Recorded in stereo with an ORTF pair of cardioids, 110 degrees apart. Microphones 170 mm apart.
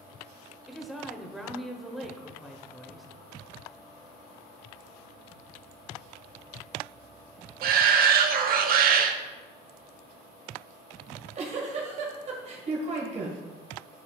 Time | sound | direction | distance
0.7 | a woman speaking | straight ahead | 1.0 m
7.6 | a shout | 60° right | 0.9 m
11.1 | a giggle | 40° right | 1.7 m